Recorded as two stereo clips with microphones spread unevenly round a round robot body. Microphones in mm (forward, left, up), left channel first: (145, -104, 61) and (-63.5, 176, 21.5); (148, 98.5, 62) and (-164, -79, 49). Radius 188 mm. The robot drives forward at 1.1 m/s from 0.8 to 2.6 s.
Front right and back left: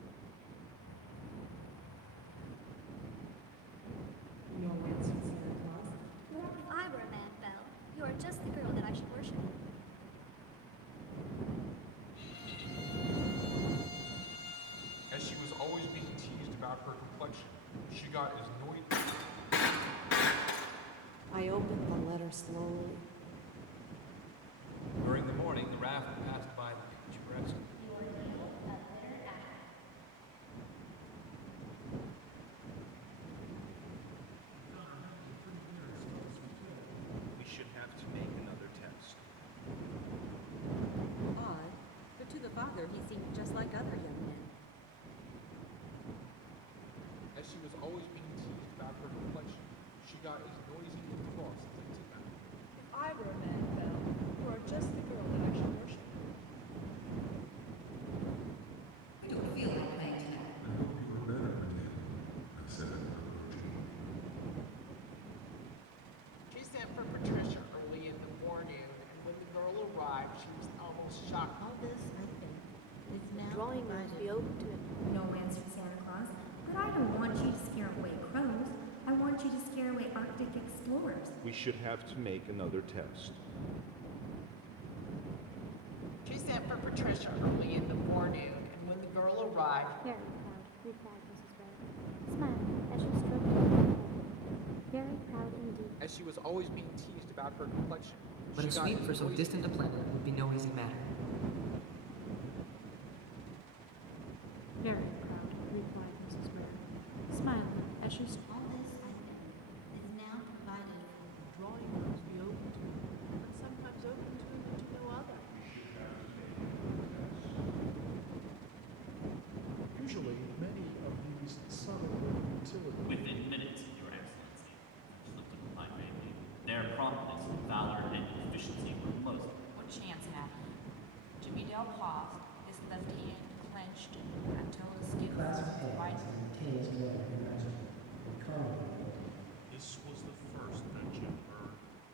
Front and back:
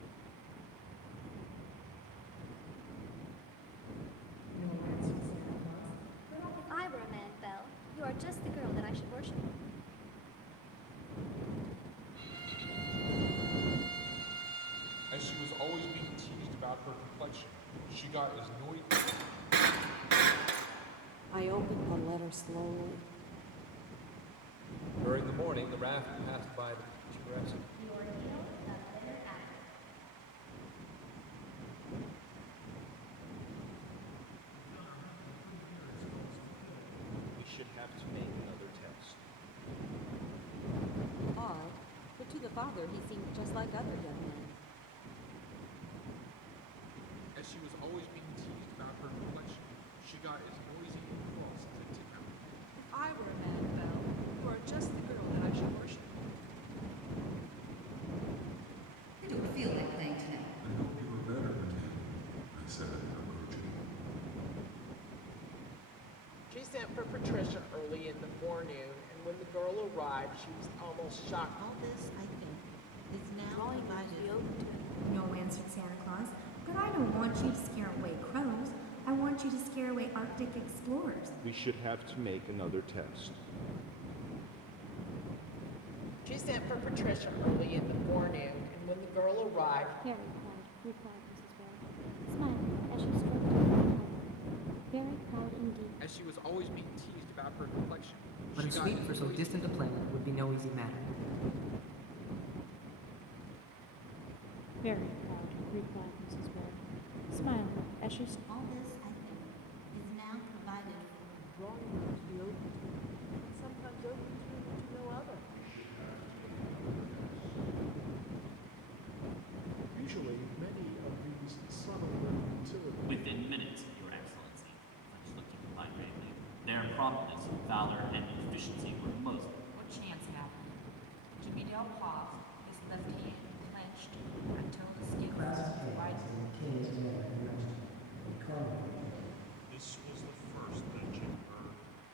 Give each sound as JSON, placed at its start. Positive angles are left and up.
{"t": 4.5, "sound": "a woman speaking", "azimuth_deg": 90, "distance_m": 6.5}
{"t": 6.6, "sound": "a woman speaking", "azimuth_deg": 120, "distance_m": 1.7}
{"t": 12.2, "sound": "a violin", "azimuth_deg": -75, "distance_m": 2.5}
{"t": 15.1, "sound": "a man speaking", "azimuth_deg": -80, "distance_m": 2.0}
{"t": 18.9, "sound": "breaking glass", "azimuth_deg": -115, "distance_m": 1.7}
{"t": 21.3, "sound": "a woman speaking", "azimuth_deg": 155, "distance_m": 0.9}
{"t": 25.0, "sound": "a man speaking", "azimuth_deg": -75, "distance_m": 2.0}
{"t": 27.7, "sound": "a woman speaking", "azimuth_deg": -100, "distance_m": 3.5}
{"t": 34.5, "sound": "a man speaking", "azimuth_deg": 75, "distance_m": 5.5}
{"t": 37.4, "sound": "a man speaking", "azimuth_deg": 140, "distance_m": 1.8}
{"t": 41.4, "sound": "a woman speaking", "azimuth_deg": -35, "distance_m": 0.8}
{"t": 47.4, "sound": "a man speaking", "azimuth_deg": -135, "distance_m": 1.7}
{"t": 52.8, "sound": "a woman speaking", "azimuth_deg": -125, "distance_m": 1.6}
{"t": 59.2, "sound": "a woman speaking", "azimuth_deg": -90, "distance_m": 8.0}
{"t": 60.6, "sound": "a man speaking", "azimuth_deg": -110, "distance_m": 6.5}
{"t": 66.5, "sound": "a woman speaking", "azimuth_deg": -60, "distance_m": 1.6}
{"t": 71.6, "sound": "a woman speaking", "azimuth_deg": -115, "distance_m": 1.7}
{"t": 73.3, "sound": "a woman speaking", "azimuth_deg": 40, "distance_m": 1.4}
{"t": 75.0, "sound": "a woman speaking", "azimuth_deg": -105, "distance_m": 3.5}
{"t": 81.4, "sound": "a man speaking", "azimuth_deg": 155, "distance_m": 0.8}
{"t": 86.3, "sound": "a woman speaking", "azimuth_deg": -30, "distance_m": 1.6}
{"t": 90.0, "sound": "a woman speaking", "azimuth_deg": 175, "distance_m": 0.8}
{"t": 96.0, "sound": "a man speaking", "azimuth_deg": 60, "distance_m": 1.1}
{"t": 98.6, "sound": "a man speaking", "azimuth_deg": 125, "distance_m": 3.5}
{"t": 104.8, "sound": "a woman speaking", "azimuth_deg": -30, "distance_m": 1.1}
{"t": 108.5, "sound": "a woman speaking", "azimuth_deg": -105, "distance_m": 4.5}
{"t": 111.3, "sound": "a woman speaking", "azimuth_deg": 115, "distance_m": 1.4}
{"t": 115.5, "sound": "a man speaking", "azimuth_deg": 155, "distance_m": 9.0}
{"t": 119.9, "sound": "a man speaking", "azimuth_deg": 165, "distance_m": 1.5}
{"t": 123.1, "sound": "a man speaking", "azimuth_deg": -105, "distance_m": 3.0}
{"t": 129.8, "sound": "a woman speaking", "azimuth_deg": 165, "distance_m": 3.5}
{"t": 135.2, "sound": "a man speaking", "azimuth_deg": 155, "distance_m": 7.5}
{"t": 139.7, "sound": "a man speaking", "azimuth_deg": 175, "distance_m": 2.5}